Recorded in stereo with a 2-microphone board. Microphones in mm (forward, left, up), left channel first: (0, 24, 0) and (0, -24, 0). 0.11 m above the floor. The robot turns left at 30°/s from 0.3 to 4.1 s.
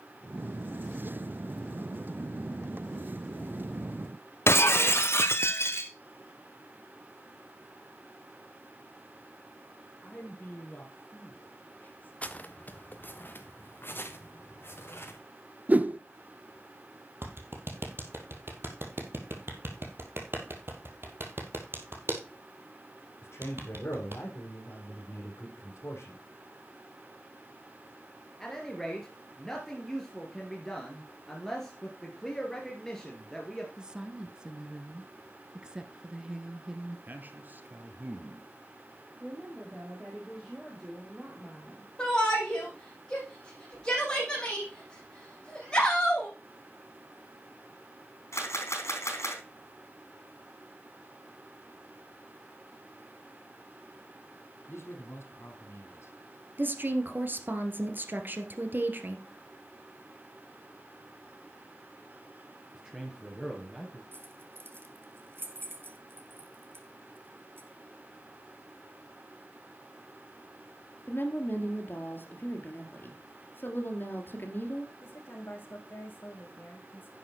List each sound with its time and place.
4.5 s breaking glass: 60° left (ahead or behind), 1.1 m
10.0 s a man speaking: 35° left (ahead or behind), 1.9 m
12.2 s footsteps: 30° left (ahead or behind), 1.3 m; by 15.2 s 55° left (ahead or behind), 3.5 m
15.7 s a whoosh: 35° right (ahead or behind), 0.7 m
17.2 s a clap: 55° right (ahead or behind), 2 m
23.2 s a man speaking: 60° left (ahead or behind), 4 m
28.4 s a man speaking: 10° left (ahead or behind), 1.9 m
33.8 s a woman speaking: 20° right (ahead or behind), 1.1 m
37.1 s a man speaking: 40° right (ahead or behind), 1.7 m
39.2 s a woman speaking: 10° right (ahead or behind), 3 m
42.0 s a shout: 15° left (ahead or behind), 5.5 m
48.3 s a camera shutter: 75° left (ahead or behind), 4 m
54.7 s a man speaking: 65° left (ahead or behind), 4 m
56.6 s a woman speaking: 45° right (ahead or behind), 1.7 m
62.7 s a man speaking: 20° right (ahead or behind), 2 m
64.1 s keys jangling: 55° right (ahead or behind), 2.0 m
71.1 s a woman speaking: 45° left (ahead or behind), 2 m
75.0 s a woman speaking: 45° left (ahead or behind), 4.5 m